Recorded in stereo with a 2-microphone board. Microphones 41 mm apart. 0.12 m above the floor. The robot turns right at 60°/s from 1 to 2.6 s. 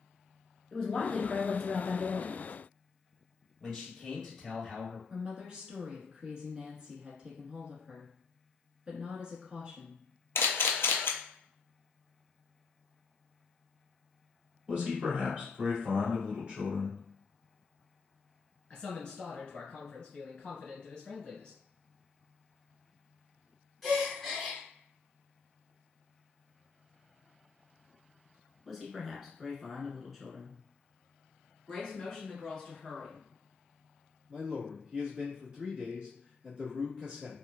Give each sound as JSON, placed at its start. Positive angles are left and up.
{"t": 0.7, "sound": "a woman speaking", "side_deg": 20, "distance_m": 1.2}
{"t": 3.6, "sound": "a man speaking", "side_deg": 5, "distance_m": 1.3}
{"t": 5.1, "sound": "a woman speaking", "side_deg": -25, "distance_m": 1.1}
{"t": 10.3, "sound": "a camera shutter", "side_deg": 75, "distance_m": 0.5}
{"t": 14.7, "sound": "a man speaking", "side_deg": -30, "distance_m": 1.8}
{"t": 18.7, "sound": "a man speaking", "side_deg": 30, "distance_m": 2.0}
{"t": 23.8, "sound": "a gasp", "side_deg": 0, "distance_m": 1.3}
{"t": 28.6, "sound": "a man speaking", "side_deg": 0, "distance_m": 1.1}
{"t": 31.7, "sound": "a woman speaking", "side_deg": 20, "distance_m": 1.4}
{"t": 34.3, "sound": "a man speaking", "side_deg": -25, "distance_m": 1.4}